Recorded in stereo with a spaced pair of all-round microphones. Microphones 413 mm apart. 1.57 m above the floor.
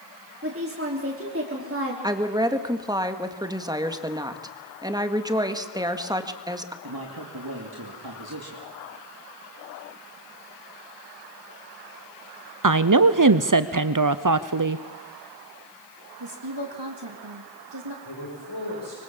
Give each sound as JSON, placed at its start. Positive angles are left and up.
{"t": 0.4, "sound": "a woman speaking", "side_deg": -30, "distance_m": 3.5}
{"t": 2.0, "sound": "a woman speaking", "side_deg": -10, "distance_m": 1.9}
{"t": 6.8, "sound": "a man speaking", "side_deg": -55, "distance_m": 2.5}
{"t": 12.6, "sound": "a woman speaking", "side_deg": -45, "distance_m": 0.7}
{"t": 16.2, "sound": "a woman speaking", "side_deg": -70, "distance_m": 2.0}
{"t": 18.1, "sound": "a man speaking", "side_deg": 70, "distance_m": 6.0}